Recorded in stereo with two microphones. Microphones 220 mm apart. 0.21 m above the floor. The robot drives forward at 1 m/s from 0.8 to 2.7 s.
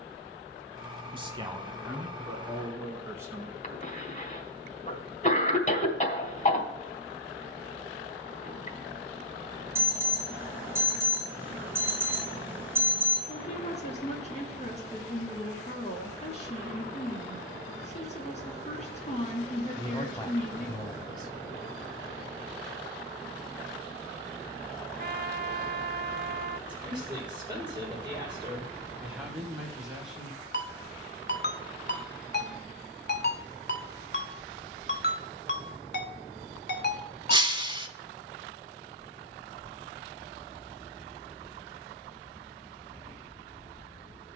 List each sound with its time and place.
1.1 s a man speaking: 20° right (ahead or behind), 1.2 m; by 3.5 s 10° right (ahead or behind), 2 m
3.6 s a cough: 35° left (ahead or behind), 1.8 m
9.8 s an alarm: 10° right (ahead or behind), 2 m
13.3 s a woman speaking: 30° left (ahead or behind), 2.5 m
19.8 s a man speaking: 20° left (ahead or behind), 1.0 m
25.0 s a trumpet: 45° right (ahead or behind), 0.6 m
26.7 s a woman speaking: 20° right (ahead or behind), 6.5 m
29.0 s a man speaking: centre (ahead or behind), 3 m
30.5 s a ringtone: 50° left (ahead or behind), 0.9 m
37.3 s breaking glass: 20° right (ahead or behind), 0.7 m